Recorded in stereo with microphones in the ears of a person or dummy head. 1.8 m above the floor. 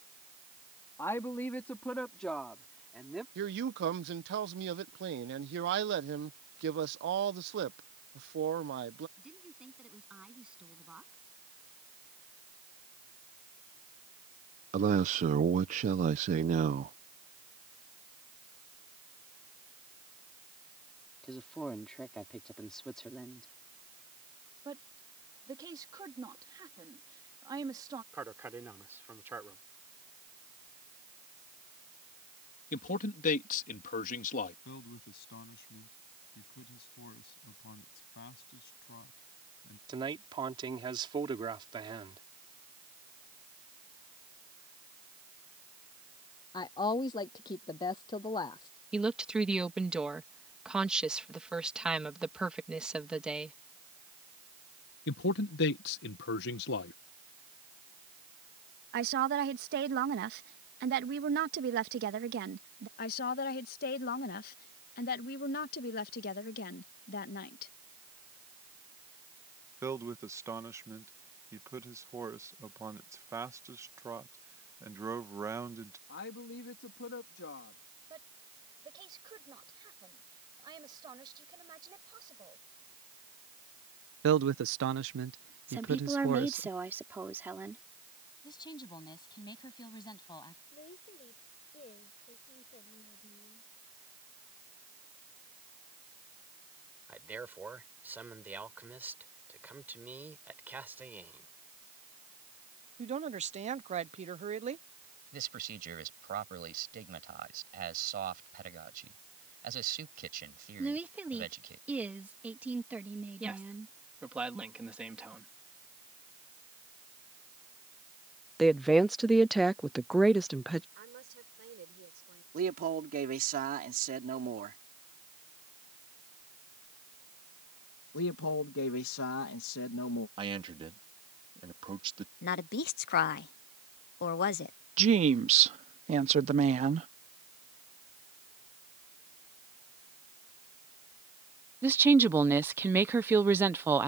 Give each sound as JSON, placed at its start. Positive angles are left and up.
{"t": 1.0, "sound": "a woman speaking", "side_deg": 10}
{"t": 3.4, "sound": "a man speaking", "side_deg": -60}
{"t": 9.2, "sound": "a woman speaking", "side_deg": 0}
{"t": 14.7, "sound": "a man speaking", "side_deg": -45}
{"t": 21.2, "sound": "a woman speaking", "side_deg": 0}
{"t": 24.6, "sound": "a woman speaking", "side_deg": -20}
{"t": 28.1, "sound": "a man speaking", "side_deg": -15}
{"t": 32.7, "sound": "a man speaking", "side_deg": 40}
{"t": 34.6, "sound": "a man speaking", "side_deg": 70}
{"t": 39.9, "sound": "a man speaking", "side_deg": -30}
{"t": 46.5, "sound": "a woman speaking", "side_deg": 20}
{"t": 48.9, "sound": "a woman speaking", "side_deg": -10}
{"t": 55.1, "sound": "a man speaking", "side_deg": 60}
{"t": 58.9, "sound": "a woman speaking", "side_deg": -60}
{"t": 63.0, "sound": "a woman speaking", "side_deg": 50}
{"t": 69.8, "sound": "a man speaking", "side_deg": -10}
{"t": 76.1, "sound": "a woman speaking", "side_deg": 65}
{"t": 78.1, "sound": "a woman speaking", "side_deg": -25}
{"t": 84.2, "sound": "a man speaking", "side_deg": -70}
{"t": 85.7, "sound": "a woman speaking", "side_deg": -15}
{"t": 88.4, "sound": "a woman speaking", "side_deg": 30}
{"t": 90.7, "sound": "a woman speaking", "side_deg": 40}
{"t": 97.1, "sound": "a man speaking", "side_deg": -5}
{"t": 103.0, "sound": "a man speaking", "side_deg": -35}
{"t": 105.3, "sound": "a man speaking", "side_deg": -50}
{"t": 110.8, "sound": "a woman speaking", "side_deg": -15}
{"t": 113.4, "sound": "a woman speaking", "side_deg": -10}
{"t": 118.6, "sound": "a woman speaking", "side_deg": 5}
{"t": 121.0, "sound": "a woman speaking", "side_deg": -65}
{"t": 122.5, "sound": "a man speaking", "side_deg": -45}
{"t": 128.1, "sound": "a man speaking", "side_deg": 85}
{"t": 130.4, "sound": "a man speaking", "side_deg": -30}
{"t": 132.4, "sound": "a woman speaking", "side_deg": 60}
{"t": 135.0, "sound": "a woman speaking", "side_deg": -40}
{"t": 141.8, "sound": "a woman speaking", "side_deg": -15}